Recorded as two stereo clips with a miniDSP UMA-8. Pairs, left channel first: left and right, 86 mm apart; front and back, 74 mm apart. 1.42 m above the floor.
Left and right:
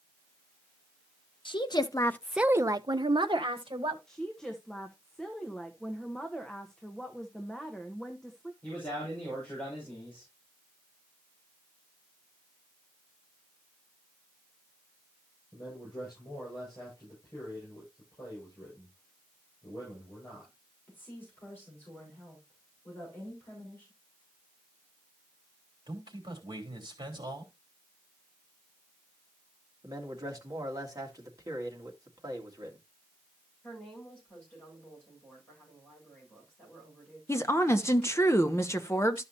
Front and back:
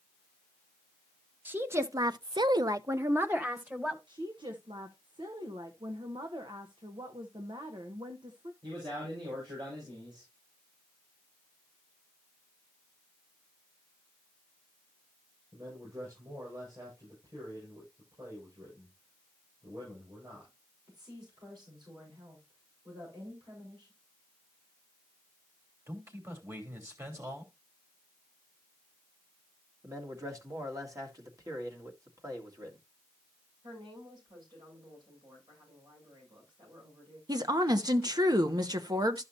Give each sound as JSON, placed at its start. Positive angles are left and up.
{"t": 1.4, "sound": "a woman speaking", "azimuth_deg": 115, "distance_m": 0.9}
{"t": 4.1, "sound": "a woman speaking", "azimuth_deg": 175, "distance_m": 0.9}
{"t": 8.6, "sound": "a man speaking", "azimuth_deg": 160, "distance_m": 5.5}
{"t": 15.5, "sound": "a man speaking", "azimuth_deg": 130, "distance_m": 8.0}
{"t": 20.9, "sound": "a woman speaking", "azimuth_deg": 155, "distance_m": 6.0}
{"t": 25.9, "sound": "a man speaking", "azimuth_deg": -130, "distance_m": 3.0}
{"t": 29.8, "sound": "a man speaking", "azimuth_deg": -140, "distance_m": 2.0}
{"t": 33.6, "sound": "a woman speaking", "azimuth_deg": 160, "distance_m": 7.0}
{"t": 37.3, "sound": "a woman speaking", "azimuth_deg": 150, "distance_m": 0.9}